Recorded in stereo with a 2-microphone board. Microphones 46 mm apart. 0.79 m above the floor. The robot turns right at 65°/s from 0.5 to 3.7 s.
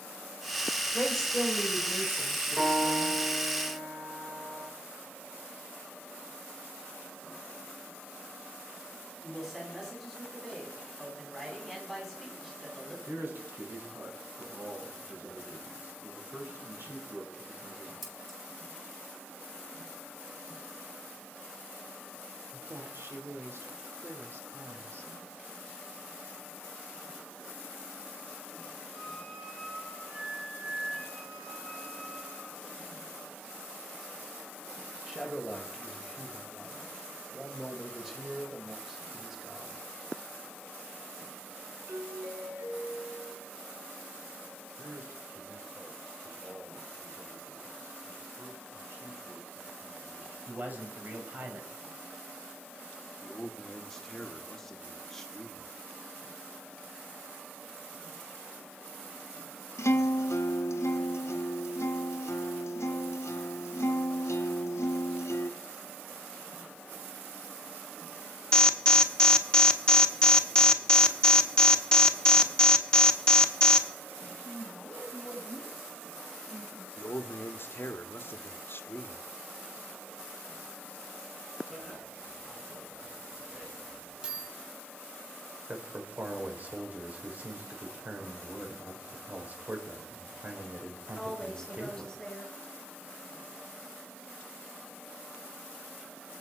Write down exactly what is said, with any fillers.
They still needed nutrients. You will send messages with the baby, both in writing and by speech, that the little... Here is the big part of all the baby. The first and chief work of the baby. In fact, she raised Phyllis' eyes. Shadow-like is a human life. One moment is here, the next is gone. Here's the big part of all the baby. The first and chief work of the baby. He wasn't the real pilot. The old man's terror must have been extreme. The old man's terror must have been extreme. Except for faraway soldiers who seemed to be carrying the word up to Hell's courtyard and finding it in front of the table.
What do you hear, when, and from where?
0.9 s a woman speaking: 150° left, 3.5 m; by 3.2 s 60° right, 3.5 m
2.6 s a piano: 155° right, 3.5 m; by 4.7 s 80° right, 3.5 m
9.2 s a man speaking: 5° right (ahead or behind), 8 m
13.1 s a man speaking: 50° right (ahead or behind), 7.5 m
18.0 s scissors: centre (ahead or behind), 3.5 m
22.5 s a woman speaking: 65° right (ahead or behind), 2.5 m
28.9 s a flute: 5° right (ahead or behind), 8 m
35.1 s a man speaking: 5° right (ahead or behind), 3 m
41.9 s a doorbell: 45° right (ahead or behind), 2.5 m
44.8 s a man speaking: 55° right (ahead or behind), 4 m
50.5 s a man speaking: 40° right (ahead or behind), 5.5 m
53.2 s a man speaking: 10° left (ahead or behind), 2.5 m
59.8 s a guitar: 85° left, 0.9 m
68.5 s an alarm: 20° left (ahead or behind), 1.1 m
74.4 s a woman speaking: 10° left (ahead or behind), 5 m
77.0 s a man speaking: 55° left (ahead or behind), 1.3 m
81.7 s a bicycle bell: 20° right (ahead or behind), 6 m
85.7 s a man speaking: 35° right (ahead or behind), 4 m
91.2 s a woman speaking: 15° left (ahead or behind), 5 m